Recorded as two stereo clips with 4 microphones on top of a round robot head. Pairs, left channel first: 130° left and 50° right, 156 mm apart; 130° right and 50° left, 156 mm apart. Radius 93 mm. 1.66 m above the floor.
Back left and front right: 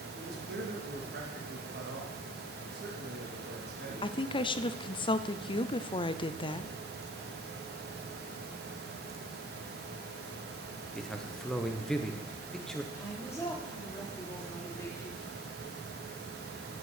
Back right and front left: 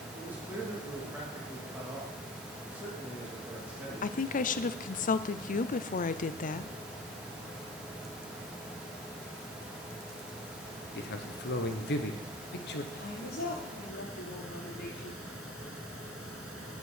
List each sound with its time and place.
0.1 s a man speaking: 30° right, 3 m
4.0 s a woman speaking: 170° right, 0.5 m
10.9 s a man speaking: 145° right, 1.1 m
12.9 s a woman speaking: 155° right, 3 m